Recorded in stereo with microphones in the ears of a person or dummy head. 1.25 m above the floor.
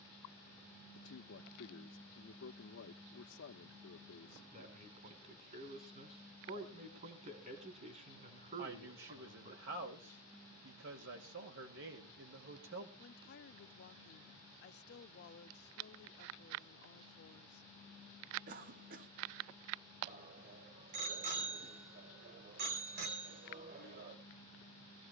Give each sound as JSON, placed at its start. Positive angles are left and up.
{"t": 0.9, "sound": "a man speaking", "side_deg": 70, "distance_m": 1.0}
{"t": 4.5, "sound": "a man speaking", "side_deg": -50, "distance_m": 3.5}
{"t": 8.6, "sound": "a woman speaking", "side_deg": -70, "distance_m": 2.5}
{"t": 13.0, "sound": "a woman speaking", "side_deg": 50, "distance_m": 0.6}
{"t": 18.5, "sound": "a cough", "side_deg": -45, "distance_m": 0.7}
{"t": 20.1, "sound": "a bicycle bell", "side_deg": -60, "distance_m": 4.0}